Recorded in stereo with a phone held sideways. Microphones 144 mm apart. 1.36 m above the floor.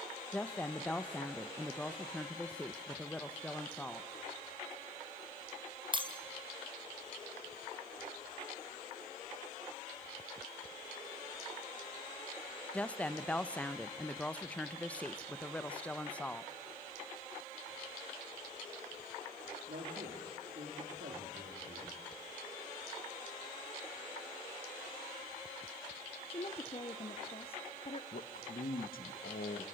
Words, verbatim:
Just then the bell sounded, and the girls returned to their seats with the riddle still unsolved. Just then the bell sounded, and the girls returned to their seats with the riddle still unsolved. Would you like to carry them upstairs? What leads you all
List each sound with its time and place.
0.3 s a woman speaking: 10° left (ahead or behind), 0.9 m
5.9 s breaking glass: 35° right (ahead or behind), 2.5 m
12.7 s a woman speaking: 10° left (ahead or behind), 0.8 m
19.7 s a man speaking: 80° right, 3.5 m
26.3 s a woman speaking: 40° left (ahead or behind), 0.8 m
28.1 s a man speaking: 70° left (ahead or behind), 1.5 m